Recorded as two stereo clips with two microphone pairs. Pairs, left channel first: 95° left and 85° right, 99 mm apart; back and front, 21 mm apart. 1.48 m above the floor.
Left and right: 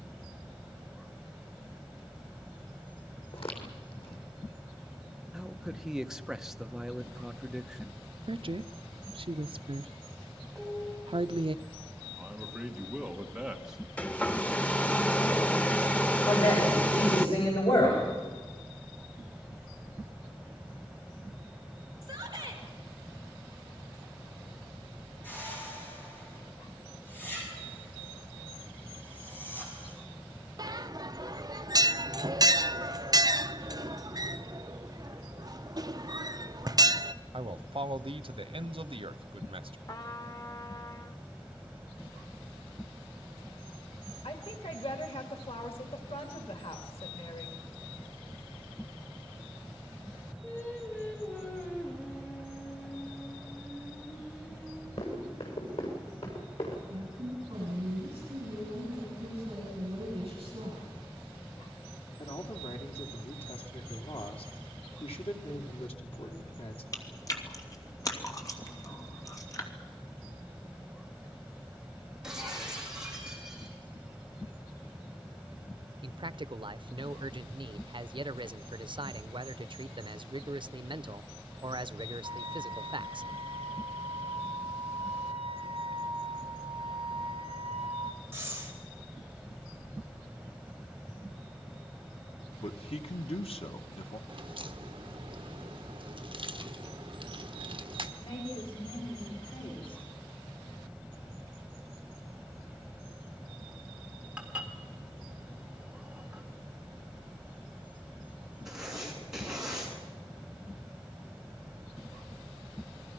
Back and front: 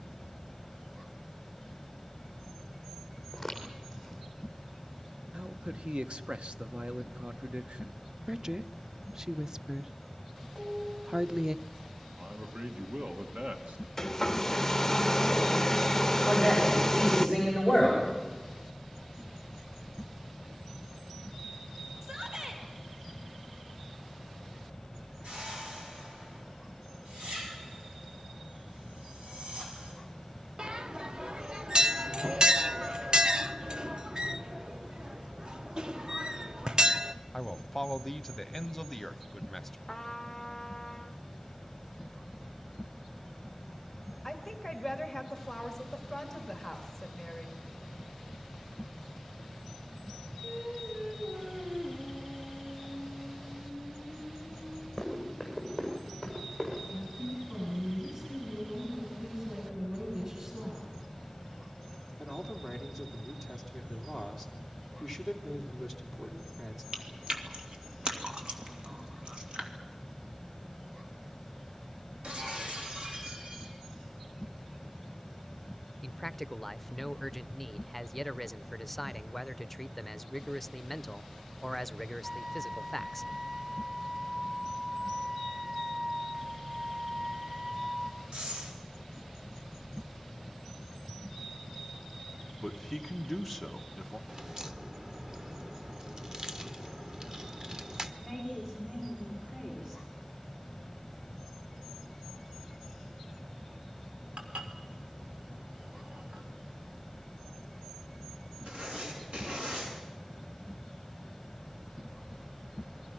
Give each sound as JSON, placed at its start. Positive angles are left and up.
{"t": 3.3, "sound": "footsteps", "azimuth_deg": 95, "distance_m": 3.5}
{"t": 5.3, "sound": "a man speaking", "azimuth_deg": 0, "distance_m": 0.8}
{"t": 8.3, "sound": "a woman speaking", "azimuth_deg": -60, "distance_m": 0.6}
{"t": 10.6, "sound": "dishes clattering", "azimuth_deg": 10, "distance_m": 6.0}
{"t": 12.2, "sound": "a man speaking", "azimuth_deg": -5, "distance_m": 2.0}
{"t": 14.0, "sound": "a hair dryer", "azimuth_deg": 155, "distance_m": 0.7}
{"t": 16.3, "sound": "a man speaking", "azimuth_deg": 75, "distance_m": 6.0}
{"t": 22.0, "sound": "a shout", "azimuth_deg": -40, "distance_m": 6.5}
{"t": 25.2, "sound": "a whoosh", "azimuth_deg": 25, "distance_m": 8.0}
{"t": 30.6, "sound": "a bell", "azimuth_deg": -45, "distance_m": 0.6}
{"t": 37.3, "sound": "a man speaking", "azimuth_deg": -105, "distance_m": 0.7}
{"t": 39.9, "sound": "a trumpet", "azimuth_deg": 125, "distance_m": 0.8}
{"t": 44.2, "sound": "a woman speaking", "azimuth_deg": 105, "distance_m": 1.9}
{"t": 50.4, "sound": "singing", "azimuth_deg": 25, "distance_m": 6.0}
{"t": 55.0, "sound": "running footsteps", "azimuth_deg": 95, "distance_m": 7.0}
{"t": 56.9, "sound": "a woman speaking", "azimuth_deg": -60, "distance_m": 9.5}
{"t": 62.2, "sound": "a man speaking", "azimuth_deg": 80, "distance_m": 2.5}
{"t": 66.9, "sound": "chewing", "azimuth_deg": 40, "distance_m": 2.5}
{"t": 72.2, "sound": "breaking glass", "azimuth_deg": 0, "distance_m": 6.0}
{"t": 76.0, "sound": "a man speaking", "azimuth_deg": -105, "distance_m": 0.5}
{"t": 82.2, "sound": "a flute", "azimuth_deg": -70, "distance_m": 1.9}
{"t": 88.3, "sound": "breathing", "azimuth_deg": -20, "distance_m": 3.5}
{"t": 92.6, "sound": "a man speaking", "azimuth_deg": 85, "distance_m": 1.1}
{"t": 94.3, "sound": "a crack", "azimuth_deg": -55, "distance_m": 1.3}
{"t": 98.2, "sound": "a woman speaking", "azimuth_deg": 70, "distance_m": 5.5}
{"t": 104.4, "sound": "dishes clattering", "azimuth_deg": -10, "distance_m": 3.5}
{"t": 108.7, "sound": "writing", "azimuth_deg": 0, "distance_m": 7.5}